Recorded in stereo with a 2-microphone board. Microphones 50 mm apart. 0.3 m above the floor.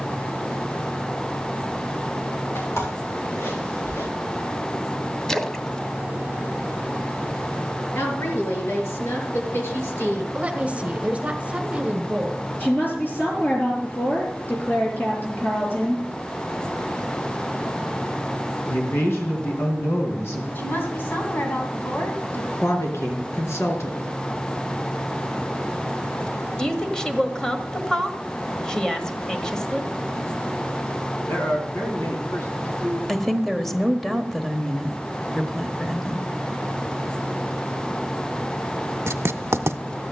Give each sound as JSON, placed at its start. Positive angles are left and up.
{"t": 2.5, "sound": "footsteps", "side_deg": 70, "distance_m": 8.0}
{"t": 5.3, "sound": "a splash", "side_deg": 10, "distance_m": 0.7}
{"t": 8.0, "sound": "a woman speaking", "side_deg": 60, "distance_m": 4.5}
{"t": 10.3, "sound": "a woman speaking", "side_deg": -30, "distance_m": 1.5}
{"t": 12.6, "sound": "a woman speaking", "side_deg": 50, "distance_m": 7.5}
{"t": 18.7, "sound": "a man speaking", "side_deg": 60, "distance_m": 2.5}
{"t": 20.6, "sound": "a woman speaking", "side_deg": 45, "distance_m": 2.5}
{"t": 22.6, "sound": "a woman speaking", "side_deg": 70, "distance_m": 3.5}
{"t": 26.6, "sound": "a woman speaking", "side_deg": 15, "distance_m": 1.6}
{"t": 31.3, "sound": "a man speaking", "side_deg": 65, "distance_m": 3.5}
{"t": 33.1, "sound": "a woman speaking", "side_deg": 5, "distance_m": 1.1}
{"t": 39.1, "sound": "writing", "side_deg": -65, "distance_m": 0.6}